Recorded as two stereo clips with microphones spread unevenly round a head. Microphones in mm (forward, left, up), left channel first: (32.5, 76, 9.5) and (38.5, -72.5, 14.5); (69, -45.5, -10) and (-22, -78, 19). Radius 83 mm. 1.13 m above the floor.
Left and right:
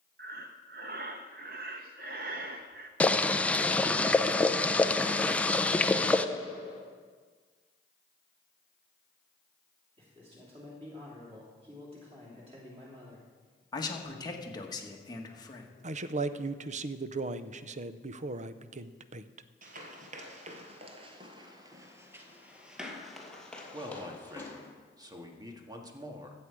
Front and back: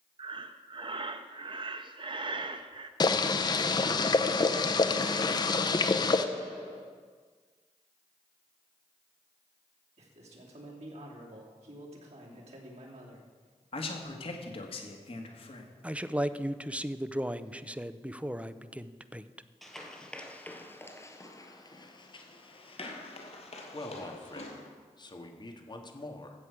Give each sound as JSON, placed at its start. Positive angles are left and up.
{"t": 0.2, "sound": "breathing", "azimuth_deg": -130, "distance_m": 0.7}
{"t": 3.0, "sound": "boiling", "azimuth_deg": 15, "distance_m": 0.6}
{"t": 10.0, "sound": "a man speaking", "azimuth_deg": -145, "distance_m": 3.0}
{"t": 13.7, "sound": "a man speaking", "azimuth_deg": 30, "distance_m": 1.6}
{"t": 15.8, "sound": "a man speaking", "azimuth_deg": -70, "distance_m": 0.5}
{"t": 19.6, "sound": "running footsteps", "azimuth_deg": -80, "distance_m": 1.9}
{"t": 23.7, "sound": "a man speaking", "azimuth_deg": -25, "distance_m": 1.6}